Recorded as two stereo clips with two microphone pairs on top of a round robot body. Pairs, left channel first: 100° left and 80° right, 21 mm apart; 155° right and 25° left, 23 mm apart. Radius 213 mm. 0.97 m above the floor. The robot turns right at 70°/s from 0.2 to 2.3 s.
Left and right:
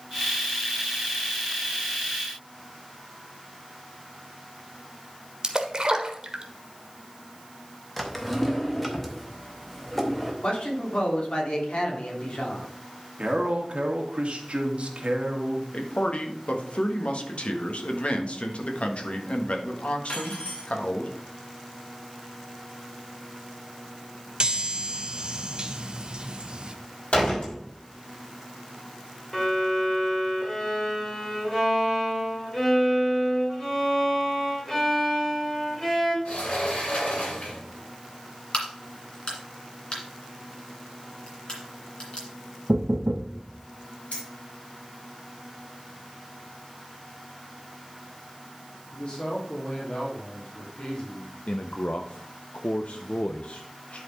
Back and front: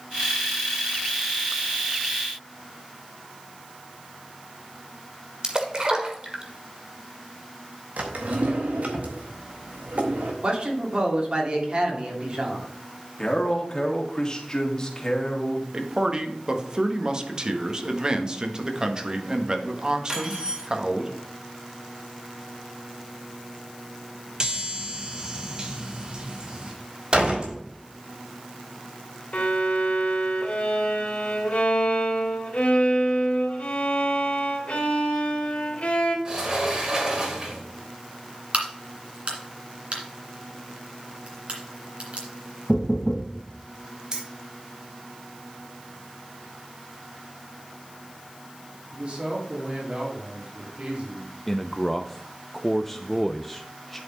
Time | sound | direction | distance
5.4 | a splash | 30° right | 1.5 m
8.0 | a drawer | 15° left | 0.7 m
10.4 | a man speaking | 75° left | 3 m
13.2 | a man speaking | 95° right | 2 m
15.7 | a man speaking | 85° left | 1.6 m
20.1 | cutlery clinking | 90° left | 3.5 m
24.4 | a chime | 30° right | 0.7 m
27.1 | a door slam | 70° left | 5.5 m
29.3 | a violin | 170° left | 2.5 m
36.2 | a sliding door | 85° left | 4.5 m
38.5 | a crack | 60° left | 2 m
42.7 | knocking | 75° right | 0.5 m
44.1 | keys jangling | 85° left | 4.5 m
48.9 | a man speaking | 70° left | 3 m
51.5 | a man speaking | 120° left | 0.6 m